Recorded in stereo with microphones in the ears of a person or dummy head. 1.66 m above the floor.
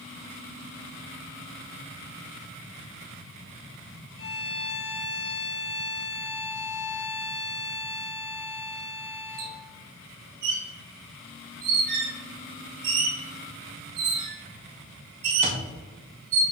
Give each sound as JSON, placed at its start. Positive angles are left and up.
{"t": 4.2, "sound": "a violin", "side_deg": 60, "distance_m": 2.5}
{"t": 9.4, "sound": "a squeak", "side_deg": -55, "distance_m": 2.5}
{"t": 15.4, "sound": "an alarm clock", "side_deg": -40, "distance_m": 1.1}